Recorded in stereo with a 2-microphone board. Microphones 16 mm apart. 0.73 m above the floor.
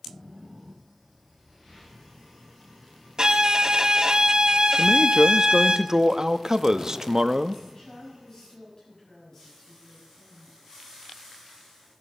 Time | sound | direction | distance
3.2 | a violin | 50° right (ahead or behind) | 0.8 m
4.8 | a man speaking | 40° right (ahead or behind) | 0.7 m
7.7 | a woman speaking | 40° left (ahead or behind) | 6.5 m